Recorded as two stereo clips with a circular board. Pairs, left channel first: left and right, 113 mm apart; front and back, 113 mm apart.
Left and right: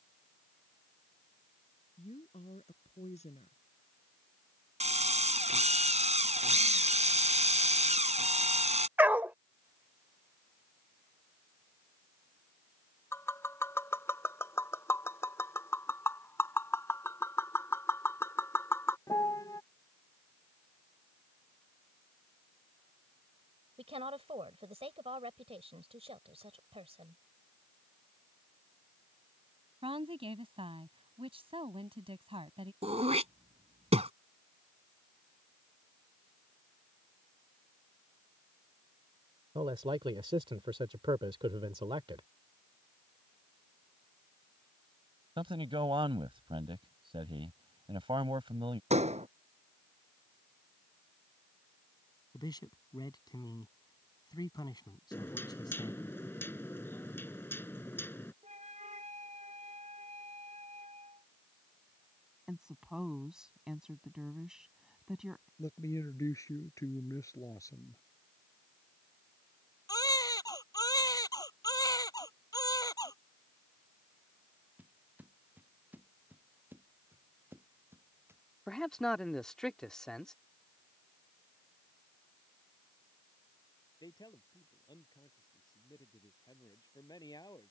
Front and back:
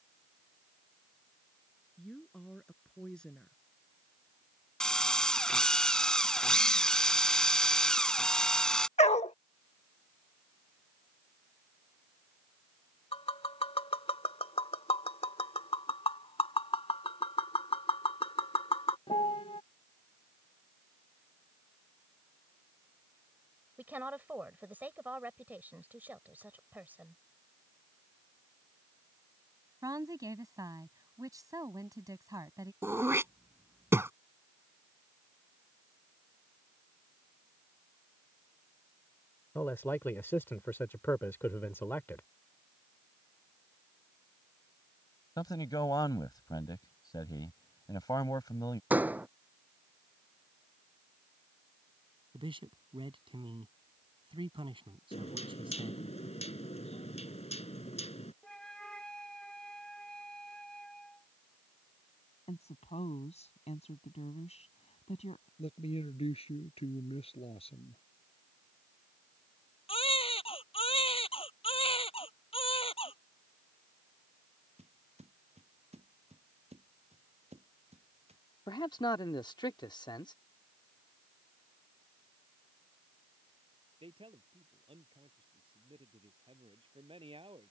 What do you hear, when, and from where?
2.0 s a woman speaking: 85° left
4.8 s a drill: 85° right
9.0 s a dog barking: 15° right
13.1 s tapping: 25° left
19.1 s a piano: 30° left
23.8 s a woman speaking: 105° right
29.8 s a woman speaking: 125° right
32.8 s throat clearing: 115° right
39.5 s a man speaking: 65° right
45.4 s a man speaking: 50° right
48.9 s a door slam: 105° right
52.3 s a man speaking: 140° left
55.1 s knocking: 20° left
58.4 s a flute: 85° right
62.5 s a woman speaking: 5° right
65.6 s a man speaking: 30° left
69.9 s a baby crying: 35° left
74.8 s footsteps: 165° right; by 78.4 s 160° right
78.7 s a man speaking: 10° left
84.0 s a man speaking: 145° left